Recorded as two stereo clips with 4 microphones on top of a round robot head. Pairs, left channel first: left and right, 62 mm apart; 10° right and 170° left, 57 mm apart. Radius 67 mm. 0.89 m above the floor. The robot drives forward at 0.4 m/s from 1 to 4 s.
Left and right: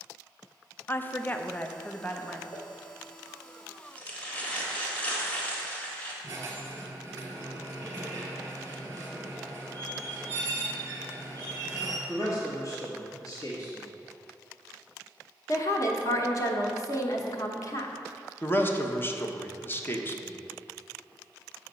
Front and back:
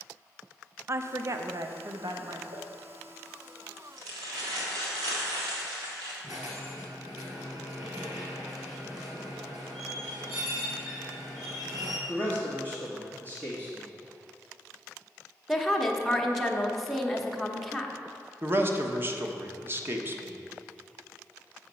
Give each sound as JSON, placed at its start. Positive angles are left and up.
{"t": 0.9, "sound": "a woman speaking", "azimuth_deg": 145, "distance_m": 0.5}
{"t": 2.5, "sound": "crumpling", "azimuth_deg": 145, "distance_m": 0.8}
{"t": 6.2, "sound": "a squeak", "azimuth_deg": -130, "distance_m": 1.0}
{"t": 12.1, "sound": "a man speaking", "azimuth_deg": 120, "distance_m": 1.5}
{"t": 15.5, "sound": "a woman speaking", "azimuth_deg": 80, "distance_m": 1.0}
{"t": 18.4, "sound": "a man speaking", "azimuth_deg": 135, "distance_m": 1.0}